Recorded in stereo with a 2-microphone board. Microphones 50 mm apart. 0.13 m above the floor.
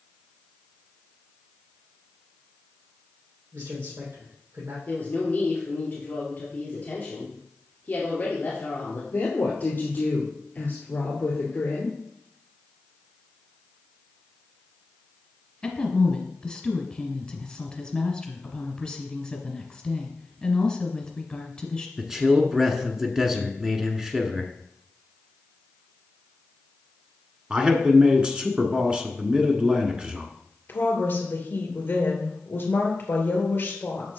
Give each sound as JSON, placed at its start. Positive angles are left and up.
{"t": 3.5, "sound": "a man speaking", "side_deg": -75, "distance_m": 4.0}
{"t": 4.9, "sound": "a woman speaking", "side_deg": 30, "distance_m": 2.5}
{"t": 9.1, "sound": "a woman speaking", "side_deg": 35, "distance_m": 3.0}
{"t": 15.6, "sound": "a woman speaking", "side_deg": 15, "distance_m": 1.1}
{"t": 22.0, "sound": "a man speaking", "side_deg": -10, "distance_m": 1.1}
{"t": 27.5, "sound": "a man speaking", "side_deg": -20, "distance_m": 1.1}
{"t": 30.7, "sound": "a woman speaking", "side_deg": 40, "distance_m": 2.5}